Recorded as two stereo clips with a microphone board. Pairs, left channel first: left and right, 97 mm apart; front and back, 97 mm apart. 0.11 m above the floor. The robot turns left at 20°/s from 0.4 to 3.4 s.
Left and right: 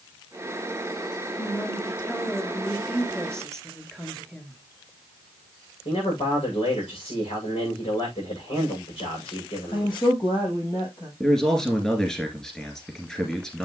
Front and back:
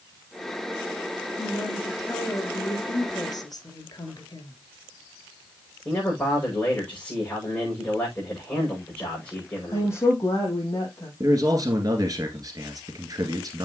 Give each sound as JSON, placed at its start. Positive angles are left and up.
{"t": 1.4, "sound": "a woman speaking", "azimuth_deg": 50, "distance_m": 2.0}
{"t": 5.8, "sound": "a man speaking", "azimuth_deg": 75, "distance_m": 8.0}
{"t": 9.7, "sound": "a woman speaking", "azimuth_deg": 60, "distance_m": 6.0}
{"t": 11.2, "sound": "a man speaking", "azimuth_deg": 170, "distance_m": 2.0}